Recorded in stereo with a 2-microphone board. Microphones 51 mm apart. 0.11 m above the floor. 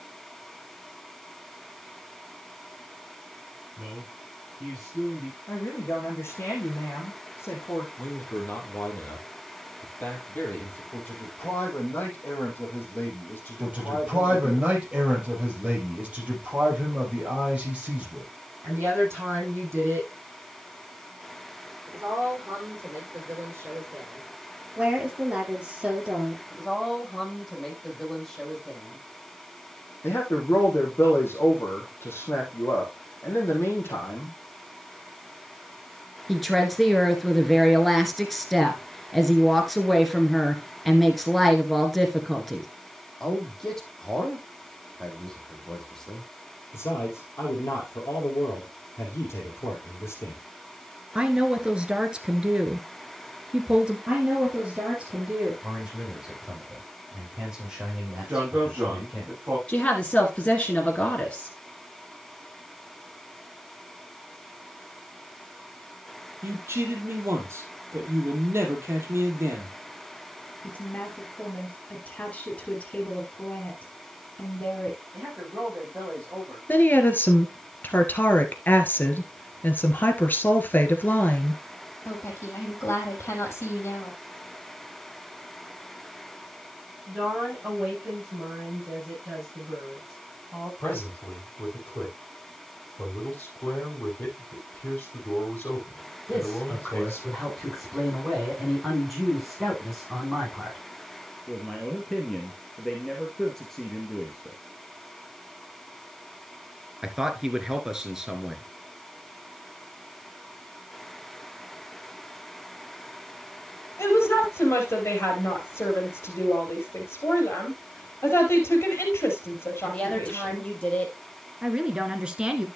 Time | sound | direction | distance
3.8 | a man speaking | 5° right (ahead or behind) | 8.5 m
5.5 | a woman speaking | 55° left (ahead or behind) | 4 m
8.0 | a man speaking | 40° left (ahead or behind) | 3 m
10.9 | a man speaking | 35° left (ahead or behind) | 4 m
13.6 | a man speaking | 25° right (ahead or behind) | 4 m
18.6 | a woman speaking | 50° right (ahead or behind) | 6.5 m
21.9 | a woman speaking | 50° right (ahead or behind) | 5 m
24.8 | a woman speaking | 25° right (ahead or behind) | 3 m
26.5 | a woman speaking | 5° left (ahead or behind) | 5 m
30.0 | a man speaking | 50° left (ahead or behind) | 3.5 m
36.3 | a woman speaking | centre (ahead or behind) | 1.7 m
43.2 | a man speaking | 10° left (ahead or behind) | 3.5 m
46.7 | a man speaking | 60° left (ahead or behind) | 4 m
51.1 | a woman speaking | 20° right (ahead or behind) | 1.3 m
54.1 | a woman speaking | 25° right (ahead or behind) | 2.5 m
55.6 | a man speaking | 15° right (ahead or behind) | 5.5 m
58.3 | a man speaking | 35° right (ahead or behind) | 7.5 m
59.7 | a woman speaking | 20° left (ahead or behind) | 1.7 m
66.4 | a man speaking | 60° right (ahead or behind) | 2.5 m
70.6 | a woman speaking | 25° left (ahead or behind) | 2.5 m
75.1 | a man speaking | 30° right (ahead or behind) | 8.5 m
76.7 | a woman speaking | 40° left (ahead or behind) | 1.5 m
82.0 | a woman speaking | 55° left (ahead or behind) | 4.5 m
87.1 | a woman speaking | 25° right (ahead or behind) | 9 m
90.8 | a man speaking | 35° left (ahead or behind) | 4.5 m
96.3 | a man speaking | centre (ahead or behind) | 7.5 m
101.5 | a man speaking | 5° left (ahead or behind) | 1.9 m
107.0 | a man speaking | 15° right (ahead or behind) | 1.3 m
114.0 | a woman speaking | 60° left (ahead or behind) | 3 m
119.8 | a woman speaking | 25° left (ahead or behind) | 2.5 m
121.6 | a woman speaking | 20° right (ahead or behind) | 1.2 m